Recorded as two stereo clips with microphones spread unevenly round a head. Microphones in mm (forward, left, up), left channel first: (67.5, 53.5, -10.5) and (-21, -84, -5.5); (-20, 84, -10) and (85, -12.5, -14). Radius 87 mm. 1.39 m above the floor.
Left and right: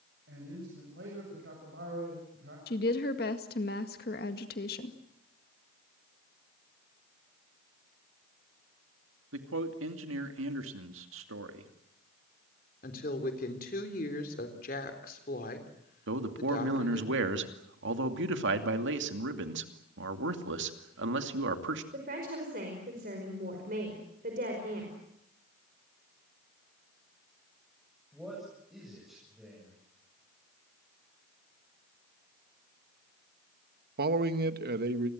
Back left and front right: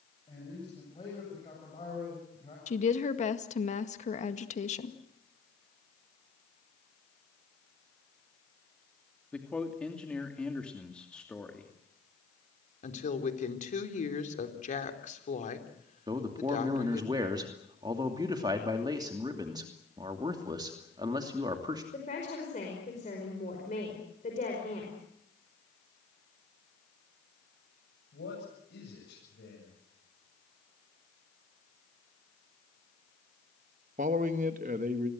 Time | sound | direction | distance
0.3 | a man speaking | 155° right | 7.5 m
2.7 | a woman speaking | 100° left | 1.9 m
9.3 | a man speaking | 140° right | 2.5 m
12.8 | a woman speaking | 105° left | 3.5 m
16.1 | a man speaking | 115° right | 2.5 m
21.9 | a woman speaking | 170° right | 5 m
28.1 | a man speaking | 150° left | 9 m
34.0 | a man speaking | 95° right | 1.6 m